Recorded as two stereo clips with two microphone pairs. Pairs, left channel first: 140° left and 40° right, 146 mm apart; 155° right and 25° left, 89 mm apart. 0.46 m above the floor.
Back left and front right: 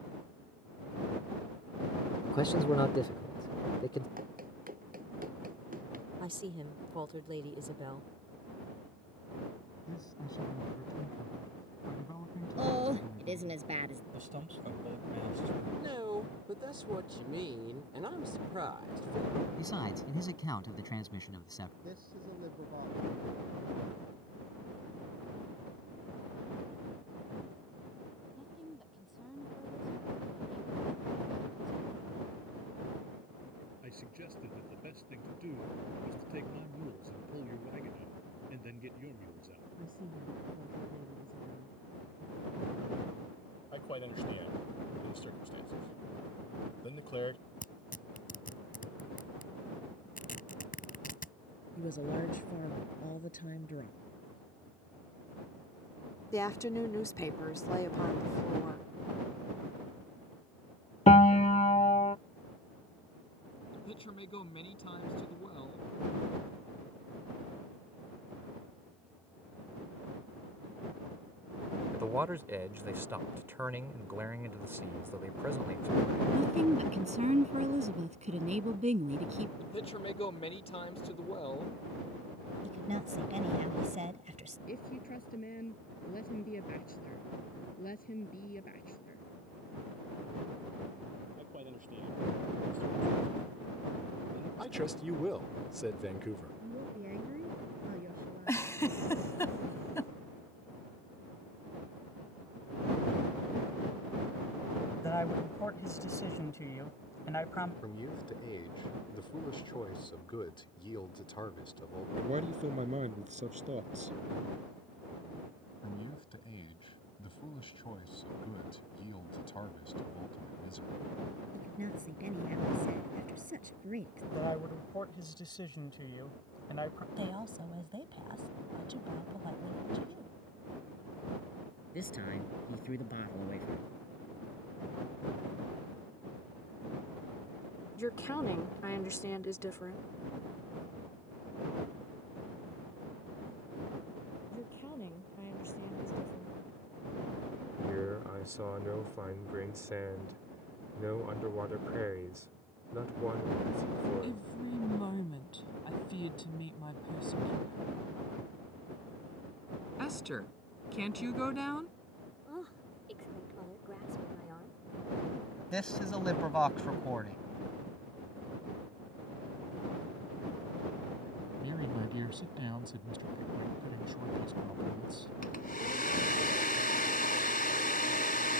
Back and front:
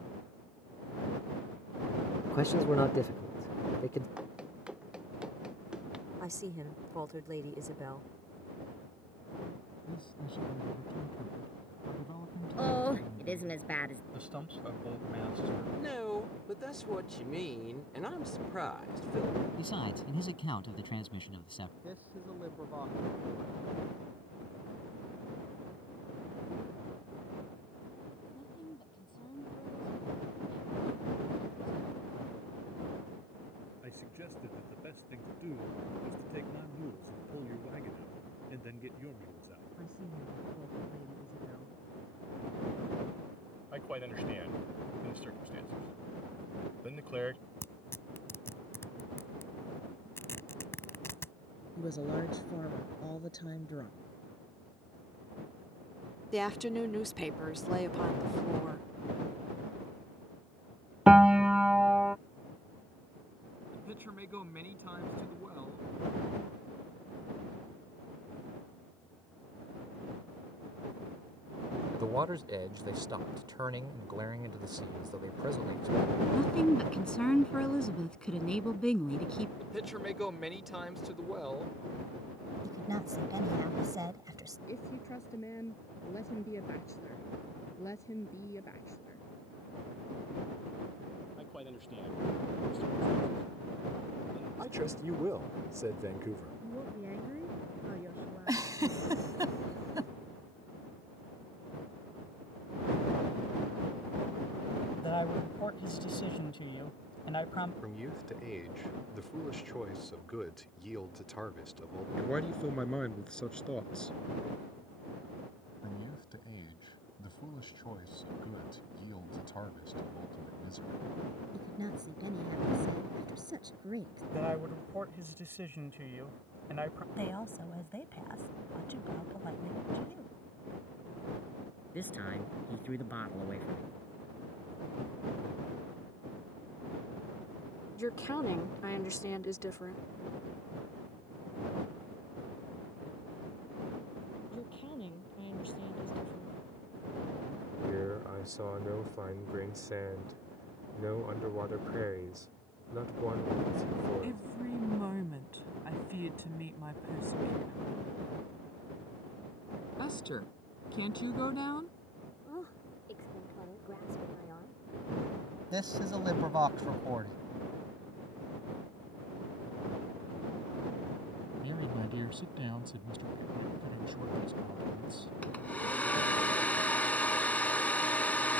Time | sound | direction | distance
2.2 | a man speaking | 175° left | ?
4.2 | running footsteps | 55° right | ?
6.2 | a woman speaking | 5° right | ?
9.9 | a man speaking | 160° right | ?
12.6 | a woman speaking | 85° right | ?
14.1 | a man speaking | 50° right | ?
15.8 | a woman speaking | 75° right | ?
19.6 | a man speaking | 155° right | ?
21.8 | a man speaking | 50° right | ?
28.4 | a woman speaking | 130° right | ?
33.8 | a man speaking | 40° right | ?
39.8 | a woman speaking | 55° right | ?
43.7 | a man speaking | 95° left | ?
47.6 | tearing paper | 145° left | ?
51.8 | a woman speaking | 160° left | ?
56.3 | a woman speaking | 115° left | ?
61.1 | a piano | 100° left | ?
63.7 | a man speaking | 90° left | ?
71.9 | a man speaking | 30° left | ?
76.3 | a woman speaking | 75° right | ?
79.6 | a man speaking | 110° left | ?
82.6 | a woman speaking | 15° right | ?
84.7 | a woman speaking | 150° left | ?
91.4 | a man speaking | 65° right | ?
94.6 | a man speaking | 45° left | ?
96.6 | a woman speaking | 40° right | ?
98.5 | a giggle | 70° left | ?
105.0 | a man speaking | 150° right | ?
107.8 | a man speaking | 120° left | ?
112.2 | a man speaking | 75° right | ?
115.8 | a man speaking | 170° right | ?
121.5 | a woman speaking | 15° right | ?
124.3 | a man speaking | 85° left | ?
127.1 | a woman speaking | 95° right | ?
131.9 | a man speaking | 135° left | ?
138.0 | a woman speaking | 165° right | ?
144.5 | a woman speaking | 145° right | ?
147.8 | a man speaking | 20° left | ?
154.2 | a woman speaking | 85° left | ?
160.0 | a woman speaking | 130° right | ?
162.4 | a woman speaking | 130° right | ?
165.7 | a man speaking | 55° left | ?
171.6 | a man speaking | 15° left | ?
175.4 | a hair dryer | 130° left | ?